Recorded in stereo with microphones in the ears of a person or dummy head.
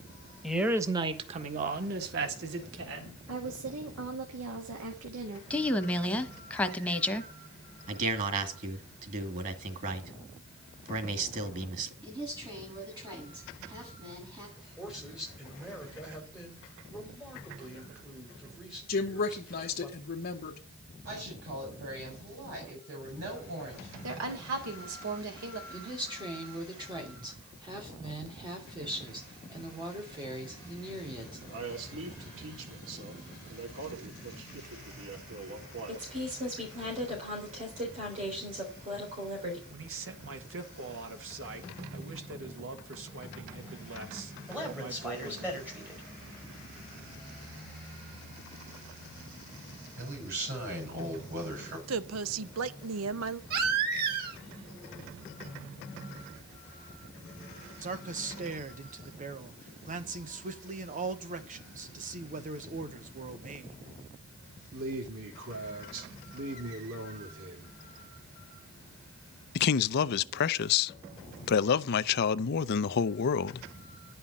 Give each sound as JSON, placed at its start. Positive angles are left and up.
{"t": 0.4, "sound": "a woman speaking", "side_deg": 0, "distance_m": 1.1}
{"t": 3.3, "sound": "a woman speaking", "side_deg": -85, "distance_m": 1.7}
{"t": 5.5, "sound": "a woman speaking", "side_deg": 10, "distance_m": 1.1}
{"t": 7.9, "sound": "a man speaking", "side_deg": -45, "distance_m": 2.0}
{"t": 12.0, "sound": "a woman speaking", "side_deg": -20, "distance_m": 8.5}
{"t": 14.6, "sound": "a man speaking", "side_deg": 0, "distance_m": 4.0}
{"t": 18.9, "sound": "a woman speaking", "side_deg": 50, "distance_m": 1.4}
{"t": 21.1, "sound": "a woman speaking", "side_deg": -55, "distance_m": 5.5}
{"t": 24.0, "sound": "a woman speaking", "side_deg": -75, "distance_m": 3.5}
{"t": 25.7, "sound": "a woman speaking", "side_deg": -25, "distance_m": 3.0}
{"t": 31.5, "sound": "a man speaking", "side_deg": -80, "distance_m": 3.0}
{"t": 35.9, "sound": "a woman speaking", "side_deg": -40, "distance_m": 3.5}
{"t": 39.7, "sound": "a man speaking", "side_deg": -70, "distance_m": 1.9}
{"t": 44.5, "sound": "a man speaking", "side_deg": -5, "distance_m": 5.5}
{"t": 50.0, "sound": "a man speaking", "side_deg": -55, "distance_m": 5.5}
{"t": 51.9, "sound": "a woman speaking", "side_deg": -85, "distance_m": 0.8}
{"t": 53.5, "sound": "a baby crying", "side_deg": -55, "distance_m": 1.8}
{"t": 57.8, "sound": "a man speaking", "side_deg": -40, "distance_m": 1.0}
{"t": 64.7, "sound": "a man speaking", "side_deg": -75, "distance_m": 2.5}
{"t": 69.5, "sound": "a man speaking", "side_deg": 55, "distance_m": 0.5}